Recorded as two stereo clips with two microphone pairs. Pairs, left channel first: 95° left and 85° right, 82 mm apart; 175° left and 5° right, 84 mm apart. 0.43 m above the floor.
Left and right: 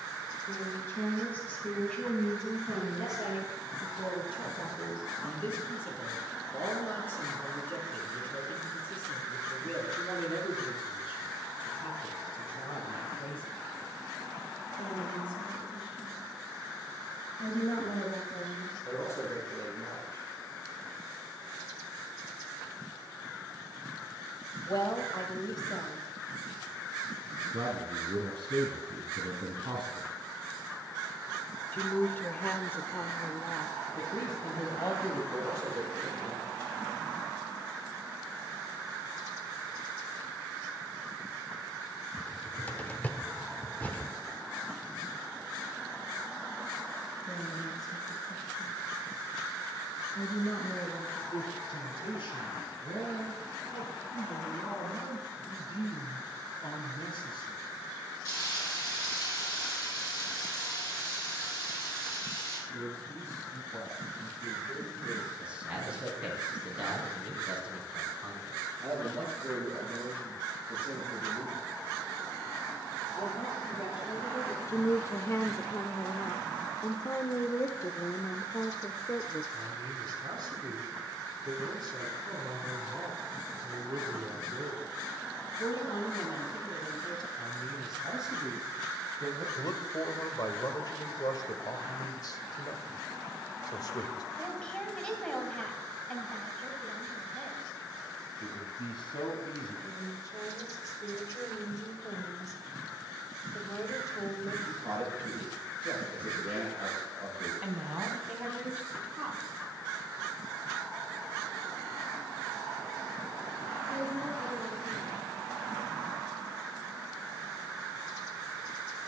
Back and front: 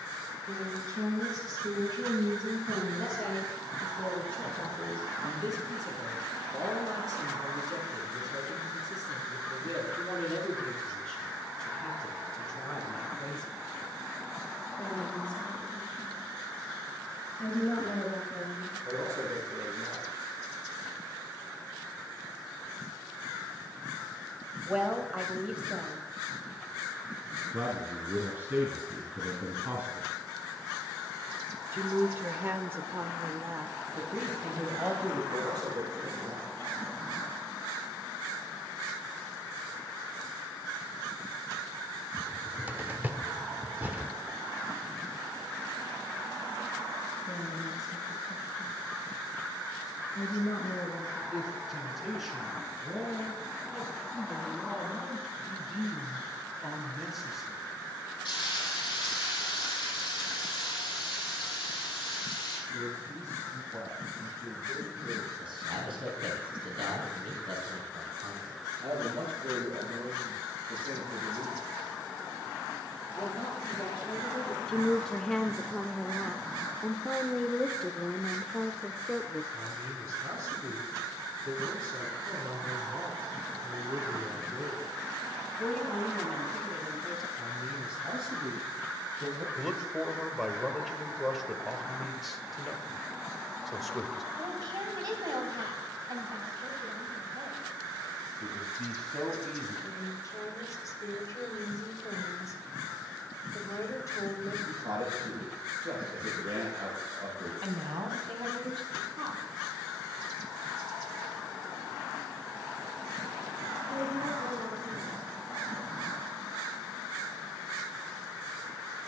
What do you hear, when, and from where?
0.5 s a woman speaking: 40° left, 5.5 m; by 3.2 s straight ahead, 5 m
3.0 s a woman speaking: 105° left, 7.5 m
5.2 s a man speaking: 35° left, 4 m
10.0 s a man speaking: 95° left, 4.5 m
14.8 s a woman speaking: 105° left, 7.5 m
18.9 s a man speaking: 45° left, 5 m
24.7 s a woman speaking: 70° left, 2.0 m
27.5 s a man speaking: 65° right, 3 m
31.7 s a woman speaking: 45° left, 0.9 m
34.0 s a man speaking: 65° left, 2 m
35.3 s a man speaking: 35° right, 8.5 m
42.2 s a cupboard door: 45° left, 1.2 m
47.3 s a woman speaking: 130° left, 6.5 m
51.3 s a man speaking: 80° left, 5 m
58.2 s frying: 145° left, 5.5 m
62.7 s a man speaking: 35° left, 2.5 m
65.4 s a man speaking: 10° right, 4 m
68.8 s a man speaking: 15° right, 8 m
73.1 s a woman speaking: 100° left, 8.5 m
74.7 s a woman speaking: 95° left, 0.8 m
79.5 s a man speaking: 50° right, 3.5 m
85.6 s a woman speaking: 85° left, 3.5 m
87.4 s a man speaking: straight ahead, 5.5 m
89.6 s a man speaking: 85° left, 1.6 m
94.3 s a woman speaking: 20° left, 3 m
98.4 s a man speaking: 90° left, 2.5 m
99.8 s a woman speaking: 130° left, 2 m
104.7 s a man speaking: 15° right, 8.5 m
107.6 s a woman speaking: 15° right, 3.5 m
113.9 s a woman speaking: 35° right, 6 m